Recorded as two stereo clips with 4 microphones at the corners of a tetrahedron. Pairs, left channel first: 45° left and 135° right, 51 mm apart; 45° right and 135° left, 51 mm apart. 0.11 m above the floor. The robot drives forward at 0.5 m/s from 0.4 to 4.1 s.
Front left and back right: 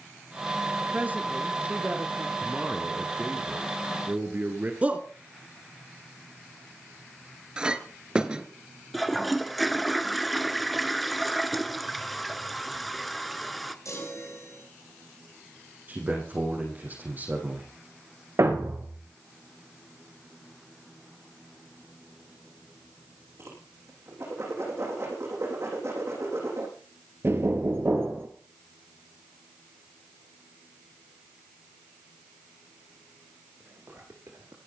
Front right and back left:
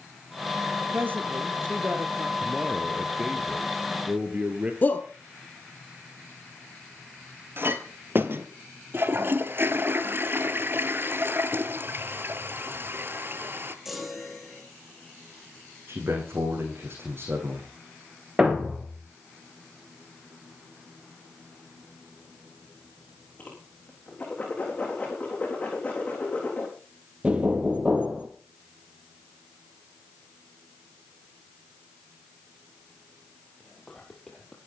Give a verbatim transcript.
Presently, two dot o'clock tomorrow at daybreak, there will be a rip. Oh! She bent forward and kissed him suddenly.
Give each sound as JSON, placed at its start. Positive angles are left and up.
{"t": 0.9, "sound": "a woman speaking", "azimuth_deg": 170, "distance_m": 2.5}
{"t": 2.4, "sound": "a man speaking", "azimuth_deg": -160, "distance_m": 1.8}
{"t": 4.8, "sound": "a shout", "azimuth_deg": -85, "distance_m": 1.5}
{"t": 7.6, "sound": "a clink", "azimuth_deg": 155, "distance_m": 1.7}
{"t": 8.9, "sound": "a toilet flushing", "azimuth_deg": 135, "distance_m": 1.1}
{"t": 13.8, "sound": "a chime", "azimuth_deg": 50, "distance_m": 5.5}
{"t": 15.9, "sound": "a man speaking", "azimuth_deg": 170, "distance_m": 5.5}
{"t": 18.4, "sound": "a thud", "azimuth_deg": -150, "distance_m": 7.0}
{"t": 23.4, "sound": "a whoosh", "azimuth_deg": -110, "distance_m": 9.0}
{"t": 27.2, "sound": "knocking", "azimuth_deg": -165, "distance_m": 2.5}
{"t": 33.6, "sound": "whispering", "azimuth_deg": -125, "distance_m": 2.5}